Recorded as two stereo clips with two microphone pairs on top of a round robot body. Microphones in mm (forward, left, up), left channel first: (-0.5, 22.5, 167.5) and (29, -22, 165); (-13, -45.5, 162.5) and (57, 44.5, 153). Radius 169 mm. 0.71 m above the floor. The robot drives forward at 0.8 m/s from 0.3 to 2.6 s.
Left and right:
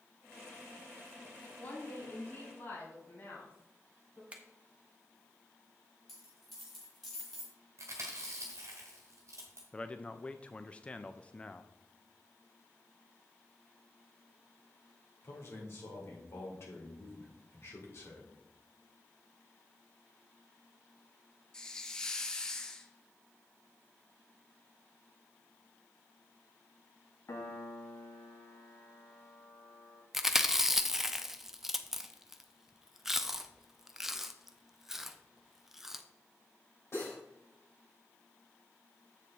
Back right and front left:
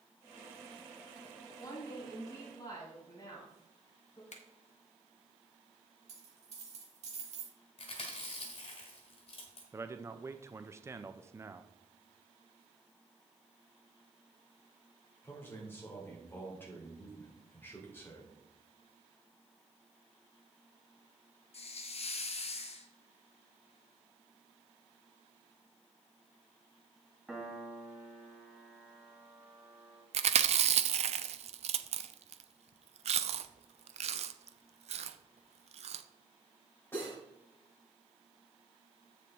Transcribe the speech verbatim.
One may indeed lie with the mouth. But I did not wait to understand all this now. Tarzan saw the involuntary movement and shook his head.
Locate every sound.
1.6 s a woman speaking: 175° left, 3 m
4.3 s a finger snap: 125° right, 1.2 m
6.1 s a dropped coin: 30° left, 2.5 m
7.8 s chewing: 95° right, 1.4 m
9.7 s a man speaking: 70° left, 0.7 m
15.2 s a man speaking: 160° left, 2.5 m
21.5 s a hiss: 160° right, 0.7 m
27.3 s a piano: 135° left, 1.6 m
30.1 s chewing: 25° left, 0.6 m
36.9 s cutlery clinking: 160° left, 4.5 m